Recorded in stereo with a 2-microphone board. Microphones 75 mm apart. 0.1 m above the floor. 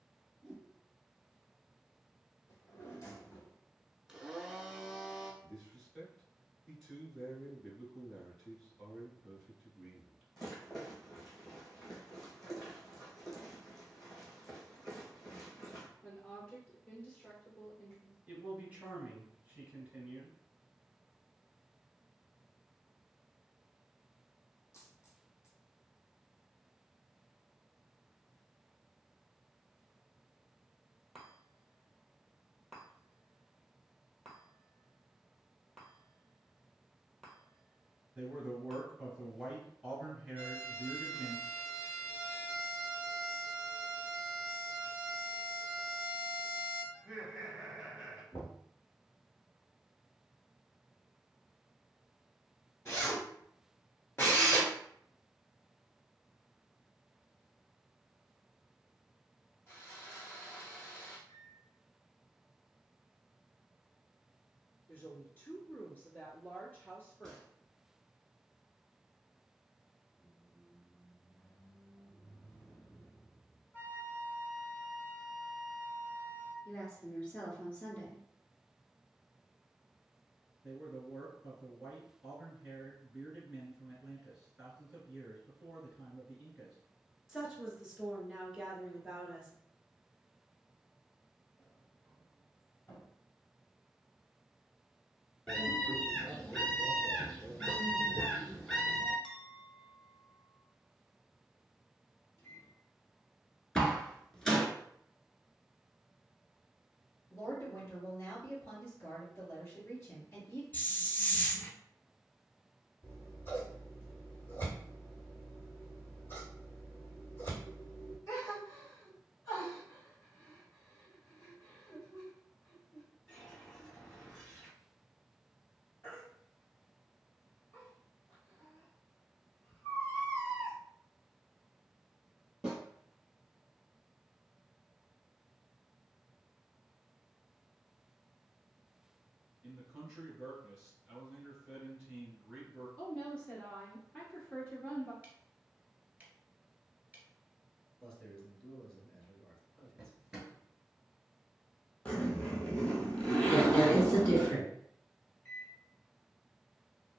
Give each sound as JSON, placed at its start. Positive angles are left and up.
{"t": 0.4, "sound": "a whoosh", "side_deg": -5, "distance_m": 1.9}
{"t": 2.5, "sound": "a drawer", "side_deg": 40, "distance_m": 1.2}
{"t": 4.1, "sound": "a blender", "side_deg": -10, "distance_m": 0.6}
{"t": 5.4, "sound": "a man speaking", "side_deg": 10, "distance_m": 1.6}
{"t": 10.4, "sound": "a rattle", "side_deg": 5, "distance_m": 1.3}
{"t": 16.0, "sound": "a woman speaking", "side_deg": 25, "distance_m": 2.0}
{"t": 18.3, "sound": "a man speaking", "side_deg": -20, "distance_m": 1.3}
{"t": 24.7, "sound": "a dropped coin", "side_deg": 40, "distance_m": 1.0}
{"t": 31.1, "sound": "a chime", "side_deg": 0, "distance_m": 0.9}
{"t": 38.1, "sound": "a man speaking", "side_deg": -10, "distance_m": 1.4}
{"t": 40.4, "sound": "a violin", "side_deg": -25, "distance_m": 0.7}
{"t": 46.9, "sound": "laughter", "side_deg": -5, "distance_m": 1.1}
{"t": 48.3, "sound": "knocking", "side_deg": 35, "distance_m": 0.9}
{"t": 52.9, "sound": "a zipper", "side_deg": 35, "distance_m": 1.6}
{"t": 54.2, "sound": "a drill", "side_deg": 35, "distance_m": 1.6}
{"t": 59.7, "sound": "sawing", "side_deg": 30, "distance_m": 1.7}
{"t": 61.3, "sound": "a microwave", "side_deg": 0, "distance_m": 1.8}
{"t": 64.9, "sound": "a woman speaking", "side_deg": 25, "distance_m": 1.4}
{"t": 67.2, "sound": "a gunshot", "side_deg": 10, "distance_m": 1.0}
{"t": 70.2, "sound": "a squeak", "side_deg": 20, "distance_m": 1.0}
{"t": 73.7, "sound": "a flute", "side_deg": 25, "distance_m": 0.8}
{"t": 76.7, "sound": "a woman speaking", "side_deg": 20, "distance_m": 1.6}
{"t": 80.6, "sound": "a man speaking", "side_deg": -5, "distance_m": 1.6}
{"t": 87.3, "sound": "a woman speaking", "side_deg": -5, "distance_m": 1.1}
{"t": 91.6, "sound": "a sliding door", "side_deg": 30, "distance_m": 1.7}
{"t": 95.5, "sound": "a scream", "side_deg": 10, "distance_m": 1.6}
{"t": 99.2, "sound": "a clink", "side_deg": 15, "distance_m": 0.6}
{"t": 102.4, "sound": "a microwave", "side_deg": 40, "distance_m": 2.0}
{"t": 103.8, "sound": "a door slam", "side_deg": 10, "distance_m": 0.8}
{"t": 107.3, "sound": "a woman speaking", "side_deg": 35, "distance_m": 1.8}
{"t": 110.7, "sound": "a hiss", "side_deg": 25, "distance_m": 0.5}
{"t": 113.0, "sound": "scissors", "side_deg": 30, "distance_m": 1.8}
{"t": 118.3, "sound": "a gasp", "side_deg": 40, "distance_m": 1.9}
{"t": 123.3, "sound": "a whoosh", "side_deg": 10, "distance_m": 1.6}
{"t": 126.0, "sound": "a baby crying", "side_deg": 30, "distance_m": 1.5}
{"t": 132.6, "sound": "a snare drum", "side_deg": -5, "distance_m": 1.8}
{"t": 139.6, "sound": "a man speaking", "side_deg": -5, "distance_m": 1.4}
{"t": 143.0, "sound": "a woman speaking", "side_deg": 20, "distance_m": 1.4}
{"t": 145.2, "sound": "ticking", "side_deg": -20, "distance_m": 0.8}
{"t": 148.0, "sound": "a man speaking", "side_deg": 10, "distance_m": 1.4}
{"t": 150.0, "sound": "a drawer", "side_deg": -10, "distance_m": 1.1}
{"t": 152.1, "sound": "a zipper", "side_deg": 15, "distance_m": 0.8}
{"t": 153.5, "sound": "a woman speaking", "side_deg": 45, "distance_m": 1.5}
{"t": 155.4, "sound": "a microwave", "side_deg": 20, "distance_m": 1.4}